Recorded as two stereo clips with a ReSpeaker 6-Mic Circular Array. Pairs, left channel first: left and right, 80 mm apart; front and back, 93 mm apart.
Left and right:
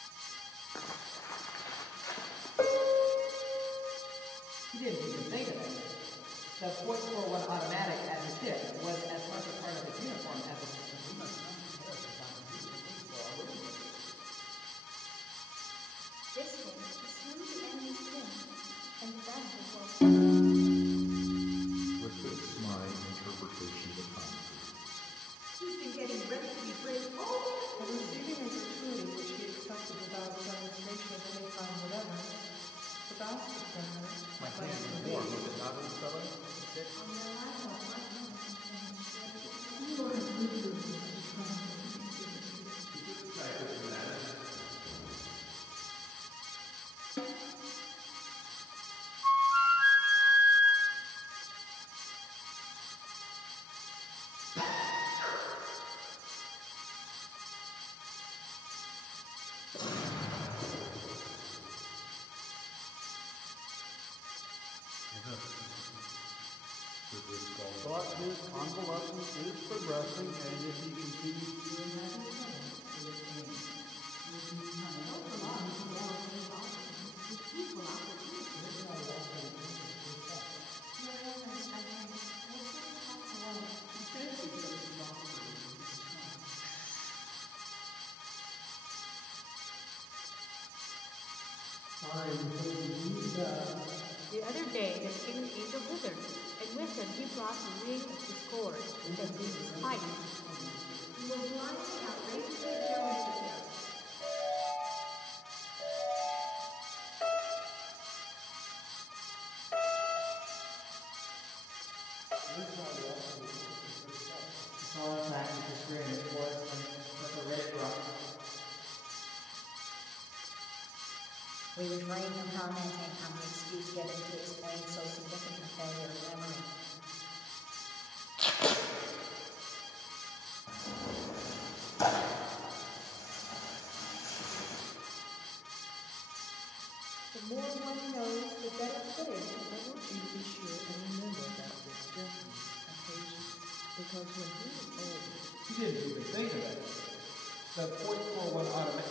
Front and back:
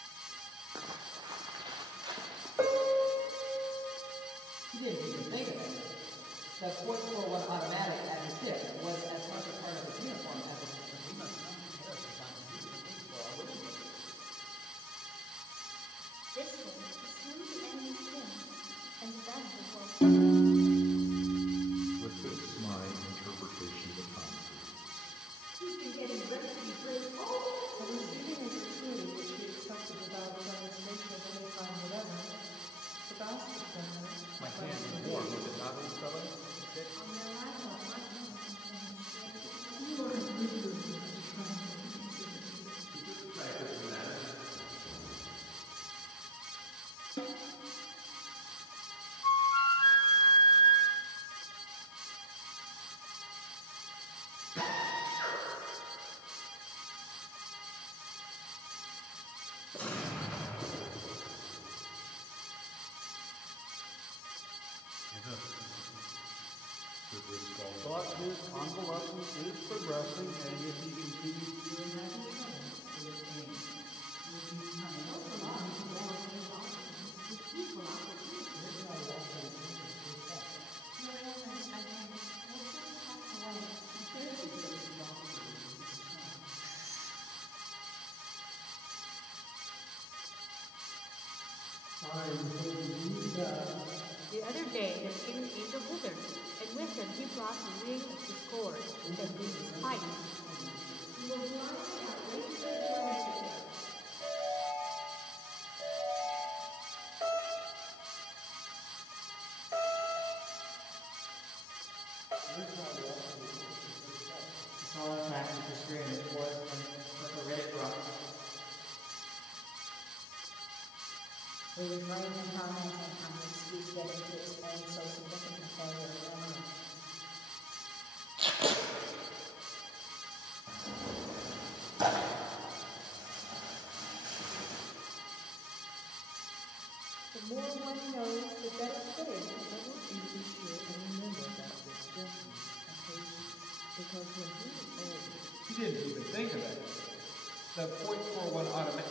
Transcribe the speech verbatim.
He didn't even think of it. The point four one automatic at his hip was as much a part of his uniform as it was. He must not care about the This one is through the enemy's skin, and that is what. But this is my interpretation of the concept. He's been getting ready to be brave. Oh! I was reading a gratuity which he accepted without demonstration of any kind whatever. The bastard from her. My hand is warm, was it not, old fellow? On their life, on my hand, you are a leader of the tribe. You could practice in that. But his convalescence is progressing, and if he continues to imagine trouble, he will change. The other day there came an angel hither, and with him he brought a ring of discord, that brings spite. You will blindly outrage the Germans. It's all in fact with this ring, it was like a red rock. We refrain from commenting on the excuse given to explain so significant a failure of memory. The more one knows, the better fitted. I want you to be sure and remember about this gentleman's occasion, because when he was old, he didn't even think of it. The point four one automatic.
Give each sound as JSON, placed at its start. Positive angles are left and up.
{"t": 0.8, "sound": "footsteps", "azimuth_deg": 145, "distance_m": 0.8}
{"t": 2.6, "sound": "a piano", "azimuth_deg": 130, "distance_m": 1.4}
{"t": 4.7, "sound": "a woman speaking", "azimuth_deg": -145, "distance_m": 2.0}
{"t": 10.9, "sound": "a man speaking", "azimuth_deg": 95, "distance_m": 1.8}
{"t": 16.4, "sound": "a woman speaking", "azimuth_deg": -125, "distance_m": 1.5}
{"t": 20.0, "sound": "a piano", "azimuth_deg": 10, "distance_m": 2.5}
{"t": 22.0, "sound": "a man speaking", "azimuth_deg": 60, "distance_m": 1.1}
{"t": 25.6, "sound": "a woman speaking", "azimuth_deg": -20, "distance_m": 3.0}
{"t": 27.8, "sound": "a woman speaking", "azimuth_deg": 155, "distance_m": 1.2}
{"t": 34.4, "sound": "a man speaking", "azimuth_deg": -55, "distance_m": 1.2}
{"t": 37.0, "sound": "a woman speaking", "azimuth_deg": 120, "distance_m": 3.0}
{"t": 39.8, "sound": "a woman speaking", "azimuth_deg": -65, "distance_m": 4.0}
{"t": 42.9, "sound": "a man speaking", "azimuth_deg": -105, "distance_m": 3.0}
{"t": 44.5, "sound": "a cupboard door", "azimuth_deg": -115, "distance_m": 3.0}
{"t": 47.2, "sound": "a snare drum", "azimuth_deg": 30, "distance_m": 2.0}
{"t": 49.2, "sound": "a flute", "azimuth_deg": -20, "distance_m": 0.6}
{"t": 54.5, "sound": "a drill", "azimuth_deg": -70, "distance_m": 5.5}
{"t": 59.7, "sound": "an explosion", "azimuth_deg": 75, "distance_m": 2.5}
{"t": 65.1, "sound": "a man speaking", "azimuth_deg": 80, "distance_m": 1.6}
{"t": 67.8, "sound": "a man speaking", "azimuth_deg": -55, "distance_m": 1.1}
{"t": 71.6, "sound": "a woman speaking", "azimuth_deg": -95, "distance_m": 4.0}
{"t": 75.1, "sound": "a woman speaking", "azimuth_deg": 145, "distance_m": 2.5}
{"t": 78.5, "sound": "a man speaking", "azimuth_deg": 100, "distance_m": 2.0}
{"t": 81.0, "sound": "a woman speaking", "azimuth_deg": -110, "distance_m": 2.5}
{"t": 83.9, "sound": "a woman speaking", "azimuth_deg": -165, "distance_m": 5.0}
{"t": 86.6, "sound": "writing", "azimuth_deg": 150, "distance_m": 1.3}
{"t": 92.0, "sound": "a man speaking", "azimuth_deg": -60, "distance_m": 2.0}
{"t": 94.3, "sound": "a woman speaking", "azimuth_deg": 50, "distance_m": 0.9}
{"t": 99.0, "sound": "a man speaking", "azimuth_deg": -140, "distance_m": 5.0}
{"t": 101.2, "sound": "a woman speaking", "azimuth_deg": 180, "distance_m": 3.5}
{"t": 102.6, "sound": "a ringtone", "azimuth_deg": -140, "distance_m": 3.5}
{"t": 107.2, "sound": "a doorbell", "azimuth_deg": 160, "distance_m": 1.7}
{"t": 112.5, "sound": "a man speaking", "azimuth_deg": -65, "distance_m": 2.5}
{"t": 114.8, "sound": "a man speaking", "azimuth_deg": -95, "distance_m": 2.5}
{"t": 121.8, "sound": "a woman speaking", "azimuth_deg": 0, "distance_m": 1.6}
{"t": 128.4, "sound": "tape being pulled", "azimuth_deg": 170, "distance_m": 1.5}
{"t": 130.7, "sound": "tearing paper", "azimuth_deg": 140, "distance_m": 3.0}
{"t": 137.3, "sound": "a woman speaking", "azimuth_deg": 130, "distance_m": 1.2}
{"t": 139.7, "sound": "a woman speaking", "azimuth_deg": 15, "distance_m": 1.1}
{"t": 145.7, "sound": "a woman speaking", "azimuth_deg": -80, "distance_m": 1.7}